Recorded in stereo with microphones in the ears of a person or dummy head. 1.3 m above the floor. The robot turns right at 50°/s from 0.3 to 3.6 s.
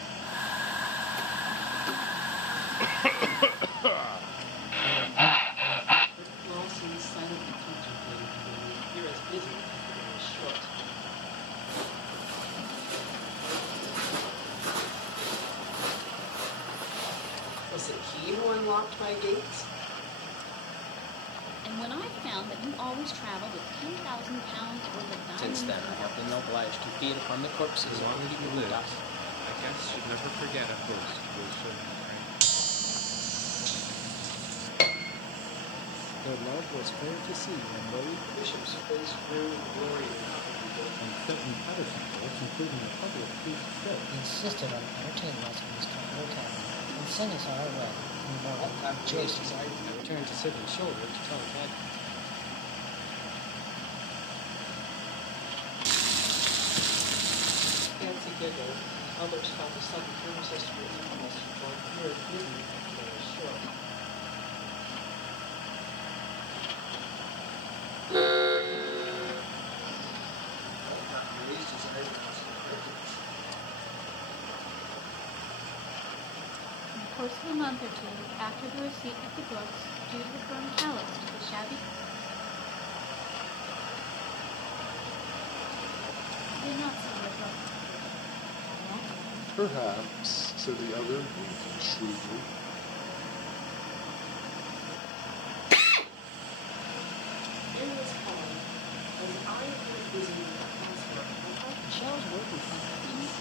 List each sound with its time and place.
2.8 s a cough: 15° right, 0.8 m; by 4.2 s 25° left, 0.8 m
4.7 s breathing: 10° left (ahead or behind), 0.9 m
6.2 s a woman speaking: 85° left, 5 m
8.9 s a man speaking: 40° left (ahead or behind), 4 m
11.6 s footsteps: 55° right (ahead or behind), 5.5 m; by 17.6 s 5° left (ahead or behind), 3 m
17.7 s a woman speaking: 70° left (ahead or behind), 7.5 m
21.6 s a woman speaking: 5° right (ahead or behind), 2.5 m
25.4 s a man speaking: 70° left (ahead or behind), 2.0 m
27.8 s a man speaking: 50° right (ahead or behind), 0.9 m
32.4 s a chime: 80° right, 0.5 m
34.8 s a piano: 55° left (ahead or behind), 2.5 m
36.2 s a man speaking: 40° left (ahead or behind), 0.6 m
38.3 s a man speaking: 70° left (ahead or behind), 7 m
41.0 s a man speaking: 70° left (ahead or behind), 1.4 m
44.1 s a man speaking: 30° right (ahead or behind), 2 m
48.5 s a man speaking: 45° left (ahead or behind), 5.5 m
49.9 s a man speaking: 50° left (ahead or behind), 1.7 m
55.9 s boiling: 75° right (ahead or behind), 1.5 m
58.0 s a woman speaking: 35° left (ahead or behind), 6 m
61.9 s a man speaking: 30° left (ahead or behind), 3.5 m
68.1 s an alarm: 20° right (ahead or behind), 1.5 m
70.8 s a man speaking: 55° right (ahead or behind), 4 m
76.9 s a woman speaking: centre (ahead or behind), 2.0 m
80.8 s a snare drum: 60° left (ahead or behind), 0.6 m
86.6 s a woman speaking: 35° left (ahead or behind), 3 m
89.6 s a man speaking: 25° left (ahead or behind), 2.5 m
95.7 s a drill: 55° left (ahead or behind), 0.9 m
97.7 s a woman speaking: 40° right (ahead or behind), 5.5 m
101.8 s a man speaking: 35° left (ahead or behind), 0.9 m